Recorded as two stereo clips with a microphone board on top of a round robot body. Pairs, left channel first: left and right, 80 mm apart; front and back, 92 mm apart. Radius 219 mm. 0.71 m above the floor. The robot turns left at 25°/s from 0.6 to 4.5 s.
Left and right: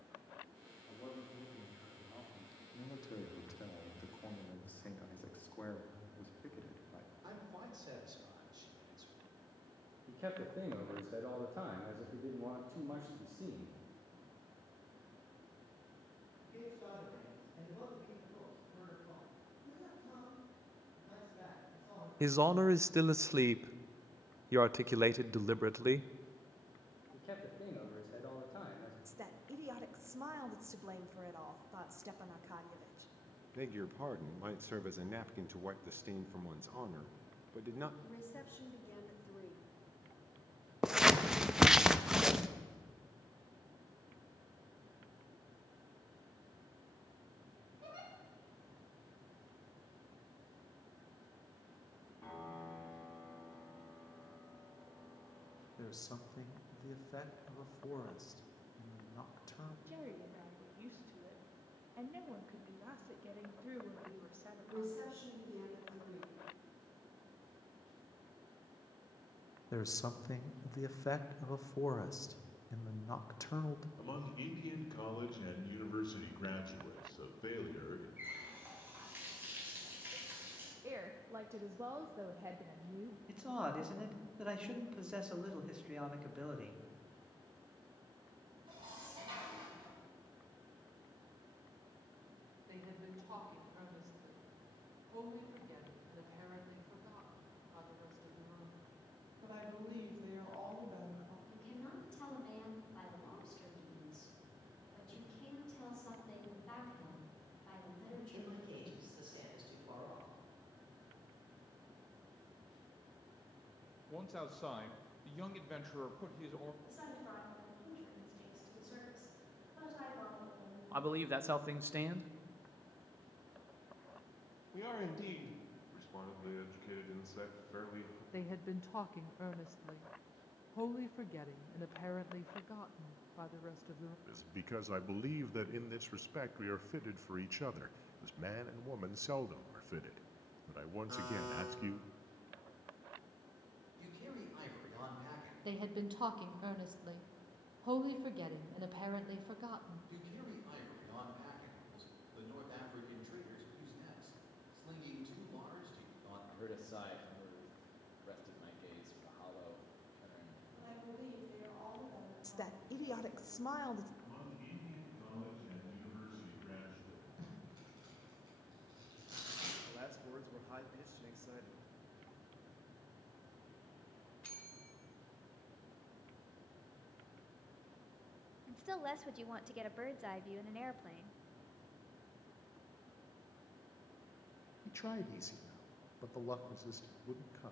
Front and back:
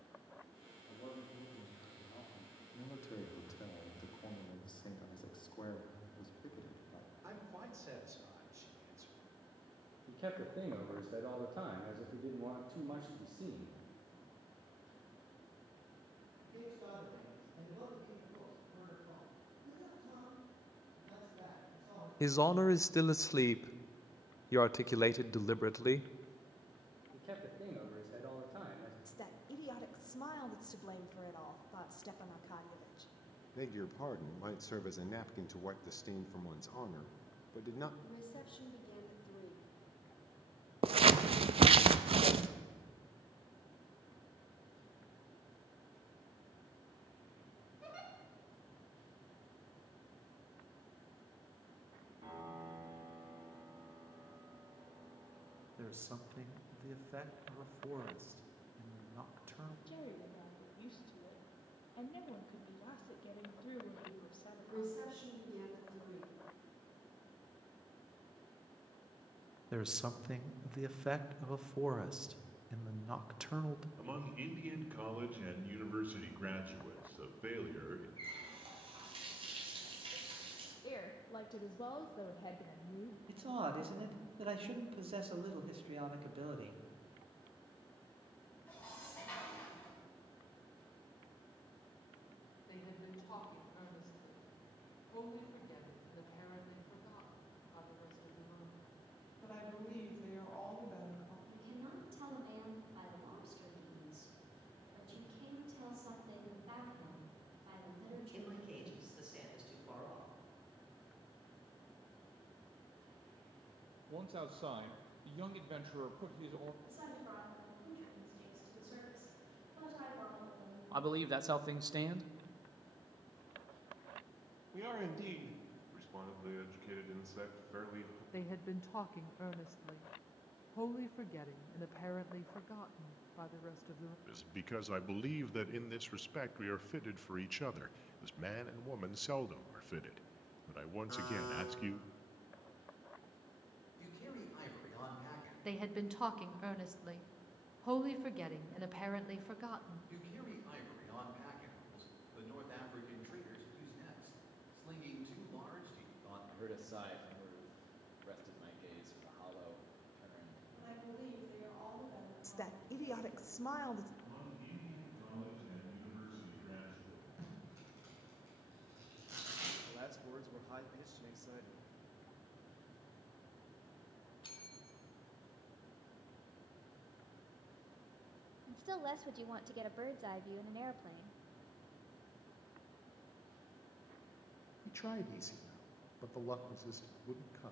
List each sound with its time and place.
0.9 s a man speaking: 35° left, 2.5 m; by 2.6 s 10° right, 2.5 m
2.7 s a man speaking: 70° left, 2 m; by 7.1 s 25° left, 2 m
7.2 s a man speaking: 120° right, 3 m
10.1 s a man speaking: 140° right, 1.7 m
16.4 s a man speaking: 150° left, 8.5 m
22.2 s a man speaking: 45° right, 0.6 m
27.1 s a man speaking: 135° left, 1.7 m
29.1 s a woman speaking: 40° right, 1.4 m
33.5 s a man speaking: 35° right, 0.9 m
38.0 s a woman speaking: 30° left, 1.9 m
40.8 s scissors: 170° right, 0.6 m
47.8 s a giggle: 100° right, 4 m
52.2 s a piano: 160° left, 5 m
55.8 s a man speaking: 120° left, 1.6 m
59.9 s a woman speaking: 25° right, 1.8 m
64.6 s a woman speaking: 140° right, 8 m
69.7 s a man speaking: 100° left, 1.2 m
74.0 s a man speaking: 110° left, 2 m
78.2 s a running tap: 155° right, 2.5 m
80.8 s a woman speaking: 35° right, 1.0 m
83.3 s a man speaking: 170° right, 1.8 m
88.7 s dishes clattering: 70° right, 5 m
92.7 s a woman speaking: 45° right, 4 m
99.4 s a woman speaking: 75° right, 5.5 m
101.5 s a woman speaking: 170° left, 8 m
108.3 s a man speaking: 100° right, 3.5 m
114.1 s a man speaking: straight behind, 0.8 m
116.8 s a woman speaking: 165° right, 6 m
120.9 s a man speaking: 145° right, 0.9 m
124.7 s a man speaking: 130° left, 1.7 m
128.3 s a woman speaking: 50° left, 0.6 m
134.3 s a man speaking: 90° right, 0.7 m
141.1 s a buzzer: 60° right, 5.5 m
144.0 s a man speaking: 55° right, 4 m
145.7 s a woman speaking: 100° right, 1.1 m
150.1 s a man speaking: 105° right, 3.5 m
156.5 s a man speaking: 130° left, 1.3 m
160.8 s a woman speaking: 135° right, 6.5 m
162.4 s a woman speaking: 55° left, 1.1 m
164.2 s a man speaking: 170° left, 7 m
167.4 s tape being pulled: 120° right, 5 m
169.9 s a man speaking: 140° right, 1.8 m
174.4 s a bell: 15° left, 2.5 m
178.7 s a woman speaking: 165° right, 0.8 m
184.8 s a man speaking: 50° left, 1.5 m